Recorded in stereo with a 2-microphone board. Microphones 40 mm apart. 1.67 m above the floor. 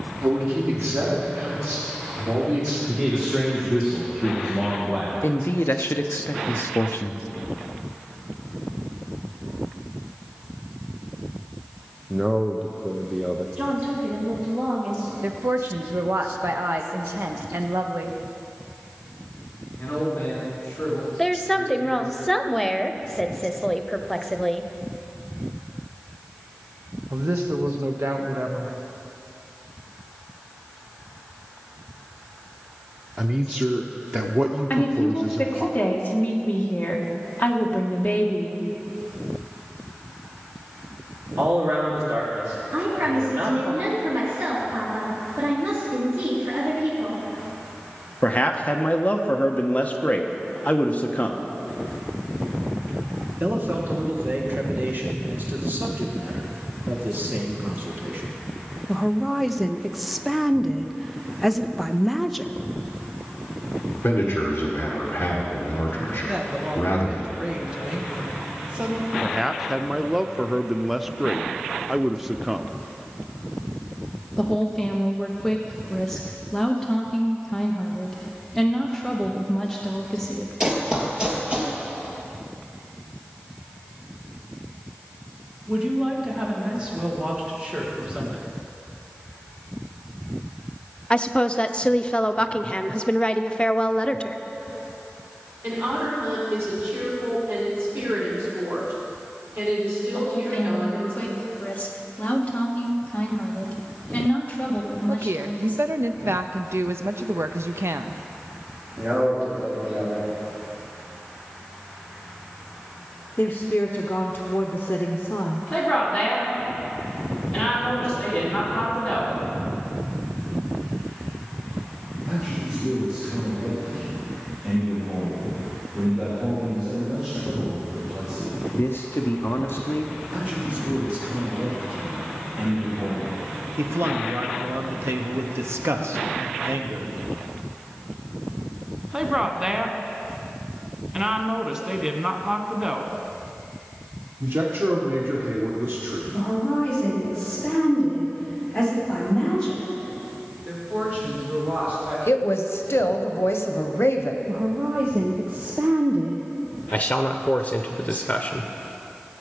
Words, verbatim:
I would keep exotic pets of all the He gave a extremes. strange whistle through his long black teeth. Indeed, I should expect misfortune. No, declared the other. John took it and lived long and Their fortunes were watched by eyes intent and lovely. An old man, shriveled. There's something wrong somewhere, said Cicely perplexedly. Of this there was no doubt whatever. I mean, sir, that what you and propose is impossible. And if you will fix a day to meet me here, I will bring the baby. All around was darkness. I promise to do none for myself, Papa, but I must indeed for other people. Perhaps had my love for her been less great, I would have succumbed. Ella felt a little vague trepidation as to the subject matter of this same consultation. The horizon expanded as if by magic. Expenditure is a matter of habit and marksmanship, rather Perhaps had my love for her been less great, I would have succumbed. The whole family were quick, brisk, loud-talking, kind-hearted, and not troubled with much delicacy. Would you like to have a nice, well-washed shirt for Sunday? I suppose that silly fellow Buckingham has been writing a farewell letter to her. An otter hunt is a cheerful and inspiriting sport, and it is still carried on. Quick, brisk, loud-talking, kind-hearted, and not troubled with much. Look here, you better nip back and do as much of the work as you can. No. Their spirits are gone toward the setting sun. They brought that, and I noticed they did not knock the door. Archie's will was coming late, and he went home. When he got home, he was in much trouble with perplexity. This, to be honest, me? Archie's will was coming late, and he went home. He flung the article on the table with disgust and anger. They brought that, and I noticed they did not lock the door. Conjecture of Major Hayward was true. The horizon expanded as if by magic. Their fortunes were lost by... It was still the voice of a raven. The horizon expanded. I shall not force into the discussion.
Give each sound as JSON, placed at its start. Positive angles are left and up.
{"t": 0.2, "sound": "a man speaking", "side_deg": -80, "distance_m": 4.5}
{"t": 2.9, "sound": "a man speaking", "side_deg": -20, "distance_m": 1.8}
{"t": 5.2, "sound": "a man speaking", "side_deg": 60, "distance_m": 0.6}
{"t": 12.1, "sound": "a man speaking", "side_deg": -10, "distance_m": 0.6}
{"t": 13.6, "sound": "a woman speaking", "side_deg": -40, "distance_m": 2.0}
{"t": 15.2, "sound": "a woman speaking", "side_deg": -75, "distance_m": 1.0}
{"t": 19.8, "sound": "a man speaking", "side_deg": 55, "distance_m": 5.0}
{"t": 21.2, "sound": "a woman speaking", "side_deg": 10, "distance_m": 0.7}
{"t": 27.1, "sound": "a man speaking", "side_deg": -75, "distance_m": 1.2}
{"t": 33.2, "sound": "a man speaking", "side_deg": -30, "distance_m": 0.8}
{"t": 34.7, "sound": "a woman speaking", "side_deg": 40, "distance_m": 1.5}
{"t": 41.4, "sound": "a man speaking", "side_deg": -80, "distance_m": 3.5}
{"t": 42.7, "sound": "a woman speaking", "side_deg": -75, "distance_m": 3.0}
{"t": 48.2, "sound": "a man speaking", "side_deg": 35, "distance_m": 0.9}
{"t": 53.4, "sound": "a man speaking", "side_deg": -50, "distance_m": 1.7}
{"t": 58.9, "sound": "a woman speaking", "side_deg": -5, "distance_m": 0.6}
{"t": 64.0, "sound": "a man speaking", "side_deg": 50, "distance_m": 1.7}
{"t": 66.3, "sound": "a woman speaking", "side_deg": -25, "distance_m": 1.4}
{"t": 69.2, "sound": "a man speaking", "side_deg": 0, "distance_m": 0.5}
{"t": 74.4, "sound": "a woman speaking", "side_deg": 5, "distance_m": 0.8}
{"t": 80.6, "sound": "running footsteps", "side_deg": -15, "distance_m": 2.0}
{"t": 85.7, "sound": "a woman speaking", "side_deg": -25, "distance_m": 2.5}
{"t": 91.1, "sound": "a woman speaking", "side_deg": 30, "distance_m": 0.5}
{"t": 95.6, "sound": "a woman speaking", "side_deg": -70, "distance_m": 5.5}
{"t": 100.1, "sound": "a woman speaking", "side_deg": 30, "distance_m": 2.0}
{"t": 105.1, "sound": "a woman speaking", "side_deg": -85, "distance_m": 0.6}
{"t": 109.0, "sound": "a man speaking", "side_deg": -45, "distance_m": 5.0}
{"t": 113.4, "sound": "a woman speaking", "side_deg": 60, "distance_m": 0.7}
{"t": 115.7, "sound": "a woman speaking", "side_deg": 15, "distance_m": 5.0}
{"t": 122.3, "sound": "a man speaking", "side_deg": -20, "distance_m": 3.0}
{"t": 128.8, "sound": "a man speaking", "side_deg": 55, "distance_m": 0.8}
{"t": 130.3, "sound": "a man speaking", "side_deg": -40, "distance_m": 3.0}
{"t": 133.8, "sound": "a man speaking", "side_deg": -75, "distance_m": 1.0}
{"t": 139.1, "sound": "a woman speaking", "side_deg": -15, "distance_m": 1.2}
{"t": 144.4, "sound": "a man speaking", "side_deg": -55, "distance_m": 1.5}
{"t": 146.3, "sound": "a woman speaking", "side_deg": 10, "distance_m": 5.0}
{"t": 150.7, "sound": "a woman speaking", "side_deg": -45, "distance_m": 4.5}
{"t": 152.3, "sound": "a woman speaking", "side_deg": 85, "distance_m": 1.0}
{"t": 154.5, "sound": "a woman speaking", "side_deg": -45, "distance_m": 0.8}
{"t": 156.9, "sound": "a man speaking", "side_deg": 45, "distance_m": 0.6}